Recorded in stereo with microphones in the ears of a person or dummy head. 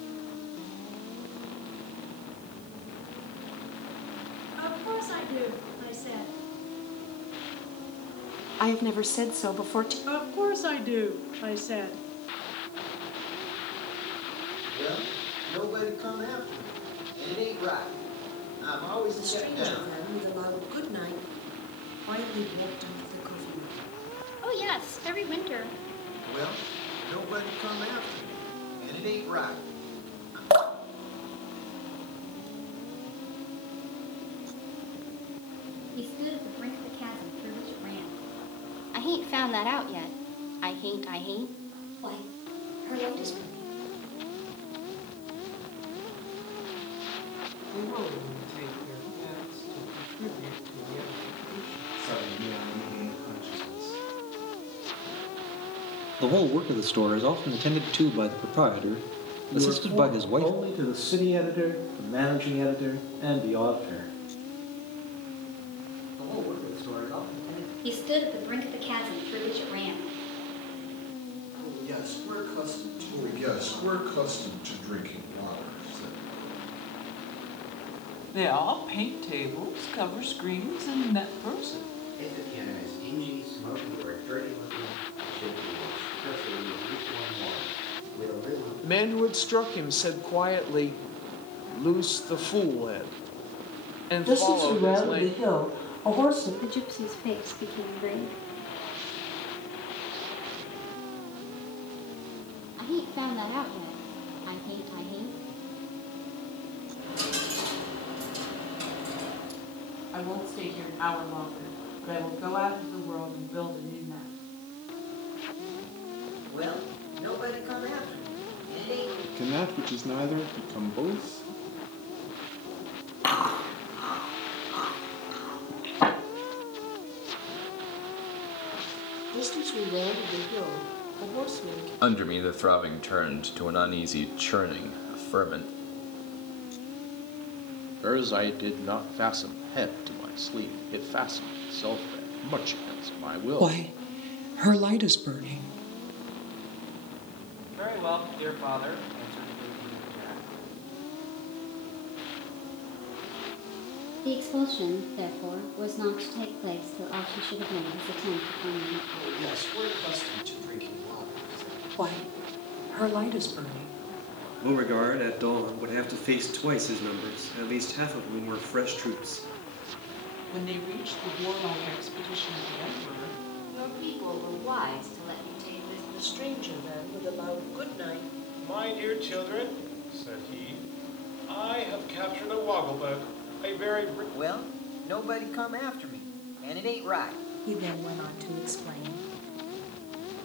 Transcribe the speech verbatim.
Of course I do, I said. I have never said so before. T of course I do, I said. Well, nobody come after me, and it ain't right. I'm always the stranger then, with a loud good night, quietly walked out of the coffee room. Oh yes, every winter. Well, nobody come after me, and it ain't right. He stood at the brink of the chasm through which it ran. I hain't found that out yet. I hain't, I hain't. Why, her light is burning. We will take their pets to contribute to the edification. Sorry, beyond consciousness. The whole work of the store is often attended to by the proprietor, assisted by his wife. Only to the city editor, the managing editor, and the author. The whole work of the store is often attended. He stood at the brink of the chasm through which it ran. Oh yes, we're accustomed to. Oh yes, we're accustomed to drinking water. They all paint tables, cover screens, and net verses. If the piano is dingy, smoky, or dirty looking, it should be washed carefully with lukewarm water. With a little. The man who had struck him said quietly, "Loose the fool head," and just as we rounded the hill, a horse. The gypsy's face became grave. I ain't found that out yet. I hate, I hate. I won't stay here an hour longer, but I will go out into the world and build a new map. Well, nobody come after me. Can that which is neither become both? Just as we rounded the hill, a horseman. Under me the throbbing turned to an uneasy churning of ferment. Whereas I did not fasten head to my sleeve, it fastened itself there, much against my will. Why, her light is burning. Very well, dear father, answered the The expulsion, therefore, was not to take place till all she should have made his attempt upon me. Oh yes, we're accustomed to drinking water. Why, her light is burning. Beauregard, at dawn, would have to face twice his numbers, at least half of whom were fresh troops. When they reached the warlike expedition of the Emperor, your people were wise to let you take this. The stranger then, with a loud good night. My dear children, said he, I have captured a wogglebug, a very... Well, nobody come after me, and it ain't right. He then went on to explain.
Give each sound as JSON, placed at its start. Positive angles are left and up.
{"t": 4.6, "sound": "a woman speaking", "side_deg": -65, "distance_m": 2.5}
{"t": 8.6, "sound": "a woman speaking", "side_deg": 20, "distance_m": 0.8}
{"t": 10.1, "sound": "a woman speaking", "side_deg": -10, "distance_m": 0.8}
{"t": 14.7, "sound": "a man speaking", "side_deg": -20, "distance_m": 5.0}
{"t": 19.2, "sound": "a woman speaking", "side_deg": -80, "distance_m": 2.0}
{"t": 24.4, "sound": "a woman speaking", "side_deg": 10, "distance_m": 1.0}
{"t": 26.3, "sound": "a man speaking", "side_deg": -75, "distance_m": 1.7}
{"t": 30.5, "sound": "dripping", "side_deg": -30, "distance_m": 1.0}
{"t": 36.0, "sound": "a woman speaking", "side_deg": -45, "distance_m": 1.0}
{"t": 38.9, "sound": "a woman speaking", "side_deg": 15, "distance_m": 0.8}
{"t": 42.0, "sound": "a woman speaking", "side_deg": -35, "distance_m": 4.5}
{"t": 47.7, "sound": "a man speaking", "side_deg": 10, "distance_m": 1.9}
{"t": 52.0, "sound": "a man speaking", "side_deg": -30, "distance_m": 3.0}
{"t": 56.2, "sound": "a man speaking", "side_deg": -30, "distance_m": 0.7}
{"t": 59.5, "sound": "a man speaking", "side_deg": -15, "distance_m": 0.7}
{"t": 66.2, "sound": "a man speaking", "side_deg": -25, "distance_m": 3.5}
{"t": 67.8, "sound": "a woman speaking", "side_deg": -30, "distance_m": 6.0}
{"t": 71.6, "sound": "a man speaking", "side_deg": -45, "distance_m": 3.0}
{"t": 73.1, "sound": "a man speaking", "side_deg": -55, "distance_m": 1.8}
{"t": 78.3, "sound": "a woman speaking", "side_deg": 20, "distance_m": 1.3}
{"t": 82.2, "sound": "a man speaking", "side_deg": -25, "distance_m": 4.0}
{"t": 88.8, "sound": "a woman speaking", "side_deg": 25, "distance_m": 0.7}
{"t": 94.3, "sound": "a woman speaking", "side_deg": 10, "distance_m": 4.0}
{"t": 96.6, "sound": "a woman speaking", "side_deg": 50, "distance_m": 0.8}
{"t": 102.8, "sound": "a woman speaking", "side_deg": -20, "distance_m": 0.8}
{"t": 106.9, "sound": "a dropped coin", "side_deg": -75, "distance_m": 4.0}
{"t": 110.1, "sound": "a woman speaking", "side_deg": 5, "distance_m": 5.5}
{"t": 116.5, "sound": "a man speaking", "side_deg": -70, "distance_m": 3.0}
{"t": 119.2, "sound": "a man speaking", "side_deg": -20, "distance_m": 0.5}
{"t": 123.2, "sound": "chewing", "side_deg": 10, "distance_m": 3.5}
{"t": 129.3, "sound": "a woman speaking", "side_deg": -35, "distance_m": 1.6}
{"t": 132.0, "sound": "a man speaking", "side_deg": 75, "distance_m": 0.6}
{"t": 138.0, "sound": "a man speaking", "side_deg": -20, "distance_m": 0.5}
{"t": 143.6, "sound": "a woman speaking", "side_deg": -40, "distance_m": 0.6}
{"t": 147.8, "sound": "a man speaking", "side_deg": -25, "distance_m": 1.5}
{"t": 154.2, "sound": "a woman speaking", "side_deg": -20, "distance_m": 1.1}
{"t": 159.1, "sound": "a man speaking", "side_deg": -25, "distance_m": 4.0}
{"t": 162.0, "sound": "a woman speaking", "side_deg": -15, "distance_m": 1.1}
{"t": 164.6, "sound": "a man speaking", "side_deg": -45, "distance_m": 0.8}
{"t": 170.5, "sound": "a woman speaking", "side_deg": -5, "distance_m": 4.0}
{"t": 173.7, "sound": "a woman speaking", "side_deg": -20, "distance_m": 2.0}
{"t": 176.1, "sound": "a woman speaking", "side_deg": -10, "distance_m": 2.5}
{"t": 178.6, "sound": "a man speaking", "side_deg": -5, "distance_m": 2.5}
{"t": 184.3, "sound": "a man speaking", "side_deg": 20, "distance_m": 1.1}
{"t": 187.7, "sound": "a woman speaking", "side_deg": -50, "distance_m": 1.0}